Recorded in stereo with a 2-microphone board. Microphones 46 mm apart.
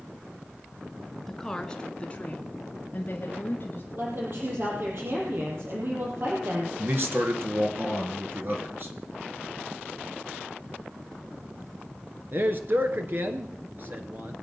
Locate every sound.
1.3 s a woman speaking: 5° left (ahead or behind), 1.8 m; by 3.8 s 40° left (ahead or behind), 2.5 m
3.9 s a woman speaking: 50° right (ahead or behind), 5.5 m
6.8 s a man speaking: 50° right (ahead or behind), 2.5 m
12.3 s a man speaking: 50° right (ahead or behind), 1.8 m